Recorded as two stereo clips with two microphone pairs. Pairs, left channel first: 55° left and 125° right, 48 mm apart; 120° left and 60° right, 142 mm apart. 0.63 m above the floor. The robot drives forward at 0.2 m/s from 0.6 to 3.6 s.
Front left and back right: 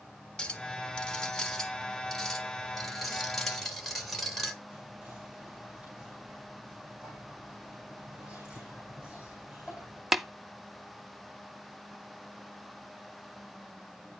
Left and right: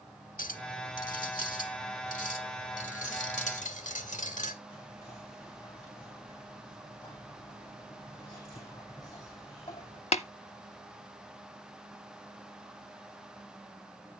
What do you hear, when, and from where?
0.4 s a clink: 125° left, 1.2 m; by 4.5 s 145° left, 1.6 m
4.7 s whispering: straight behind, 3 m
10.1 s tapping: 150° left, 0.6 m